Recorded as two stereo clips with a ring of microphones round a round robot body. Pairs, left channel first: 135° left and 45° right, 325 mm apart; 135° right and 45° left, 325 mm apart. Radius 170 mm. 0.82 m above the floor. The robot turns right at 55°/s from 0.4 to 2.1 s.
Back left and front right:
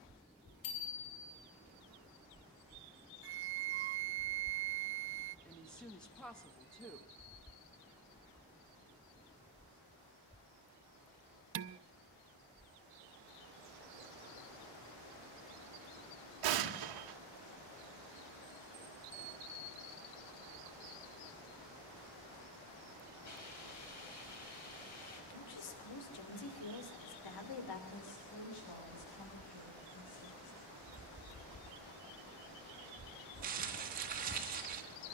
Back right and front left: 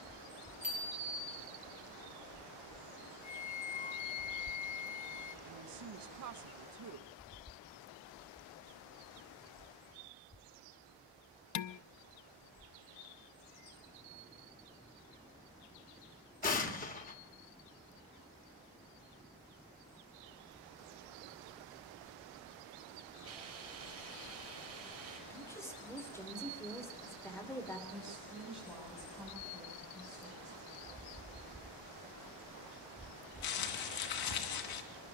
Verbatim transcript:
And as soon as possible, too. Jonesy feels as badly about these French laws complicated mistakes.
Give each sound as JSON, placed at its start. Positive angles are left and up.
{"t": 0.6, "sound": "a bicycle bell", "azimuth_deg": 130, "distance_m": 5.0}
{"t": 3.2, "sound": "a flute", "azimuth_deg": -65, "distance_m": 0.5}
{"t": 5.5, "sound": "a woman speaking", "azimuth_deg": 50, "distance_m": 1.2}
{"t": 11.6, "sound": "dishes clattering", "azimuth_deg": -95, "distance_m": 0.5}
{"t": 16.4, "sound": "an explosion", "azimuth_deg": -70, "distance_m": 1.4}
{"t": 23.2, "sound": "a hiss", "azimuth_deg": 95, "distance_m": 6.5}
{"t": 25.3, "sound": "a woman speaking", "azimuth_deg": 140, "distance_m": 3.0}
{"t": 27.9, "sound": "a woman speaking", "azimuth_deg": 135, "distance_m": 7.0}
{"t": 33.4, "sound": "crumpling", "azimuth_deg": -110, "distance_m": 2.5}